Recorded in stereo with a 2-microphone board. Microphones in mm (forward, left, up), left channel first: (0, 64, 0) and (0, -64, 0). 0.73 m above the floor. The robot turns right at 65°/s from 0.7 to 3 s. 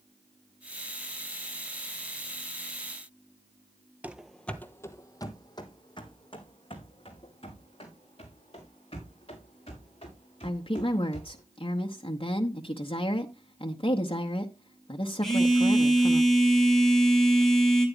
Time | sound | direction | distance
4.0 | running footsteps | 15° right (ahead or behind) | 0.8 m
10.4 | a woman speaking | 45° left (ahead or behind) | 0.9 m
15.2 | a phone buzzing | centre (ahead or behind) | 3.5 m